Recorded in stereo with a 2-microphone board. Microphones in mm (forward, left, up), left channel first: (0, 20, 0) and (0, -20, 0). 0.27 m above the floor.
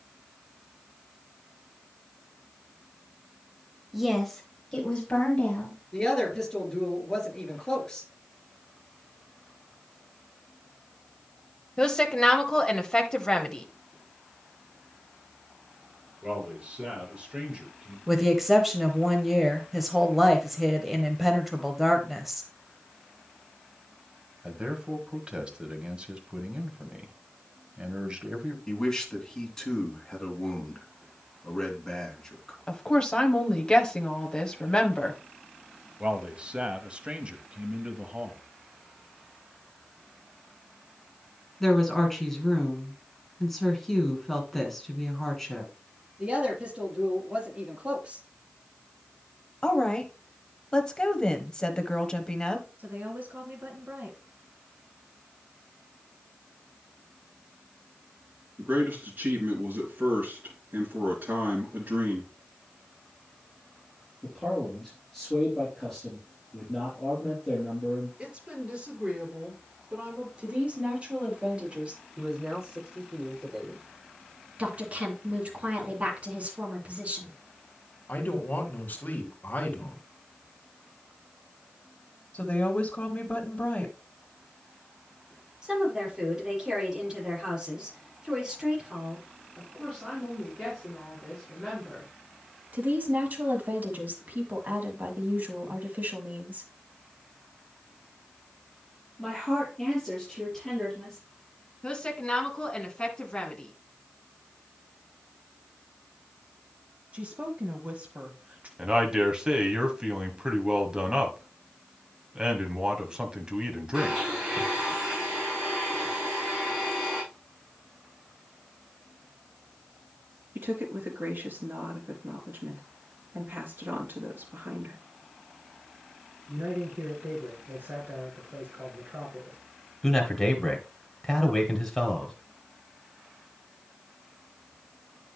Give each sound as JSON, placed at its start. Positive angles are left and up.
{"t": 3.9, "sound": "a woman speaking", "side_deg": -5, "distance_m": 1.5}
{"t": 5.9, "sound": "a woman speaking", "side_deg": 15, "distance_m": 4.0}
{"t": 11.8, "sound": "a woman speaking", "side_deg": 20, "distance_m": 1.1}
{"t": 16.2, "sound": "a man speaking", "side_deg": -25, "distance_m": 5.5}
{"t": 18.1, "sound": "a woman speaking", "side_deg": -5, "distance_m": 1.0}
{"t": 24.4, "sound": "a man speaking", "side_deg": -25, "distance_m": 1.7}
{"t": 28.7, "sound": "a man speaking", "side_deg": 15, "distance_m": 3.0}
{"t": 32.7, "sound": "a woman speaking", "side_deg": 25, "distance_m": 1.4}
{"t": 36.0, "sound": "a man speaking", "side_deg": -30, "distance_m": 1.1}
{"t": 41.6, "sound": "a woman speaking", "side_deg": 5, "distance_m": 2.5}
{"t": 46.2, "sound": "a woman speaking", "side_deg": -25, "distance_m": 5.5}
{"t": 49.6, "sound": "a woman speaking", "side_deg": 25, "distance_m": 1.3}
{"t": 52.8, "sound": "a woman speaking", "side_deg": -55, "distance_m": 3.5}
{"t": 58.6, "sound": "a man speaking", "side_deg": -55, "distance_m": 3.5}
{"t": 64.2, "sound": "a man speaking", "side_deg": 10, "distance_m": 4.0}
{"t": 68.2, "sound": "a woman speaking", "side_deg": -20, "distance_m": 5.5}
{"t": 70.4, "sound": "a woman speaking", "side_deg": -30, "distance_m": 5.5}
{"t": 72.2, "sound": "a man speaking", "side_deg": -10, "distance_m": 7.0}
{"t": 74.6, "sound": "a woman speaking", "side_deg": -35, "distance_m": 3.5}
{"t": 78.1, "sound": "a man speaking", "side_deg": 50, "distance_m": 2.0}
{"t": 82.3, "sound": "a woman speaking", "side_deg": 35, "distance_m": 1.8}
{"t": 85.6, "sound": "a woman speaking", "side_deg": -15, "distance_m": 6.0}
{"t": 89.6, "sound": "a woman speaking", "side_deg": 0, "distance_m": 4.0}
{"t": 92.7, "sound": "a woman speaking", "side_deg": -50, "distance_m": 2.0}
{"t": 99.2, "sound": "a woman speaking", "side_deg": 10, "distance_m": 5.0}
{"t": 101.8, "sound": "a woman speaking", "side_deg": 25, "distance_m": 2.5}
{"t": 107.1, "sound": "a woman speaking", "side_deg": -45, "distance_m": 1.2}
{"t": 108.8, "sound": "a man speaking", "side_deg": -20, "distance_m": 1.5}
{"t": 113.9, "sound": "a blender", "side_deg": -15, "distance_m": 5.5}
{"t": 120.5, "sound": "a woman speaking", "side_deg": -65, "distance_m": 3.5}
{"t": 126.5, "sound": "a man speaking", "side_deg": -55, "distance_m": 3.0}
{"t": 130.0, "sound": "a man speaking", "side_deg": 10, "distance_m": 1.5}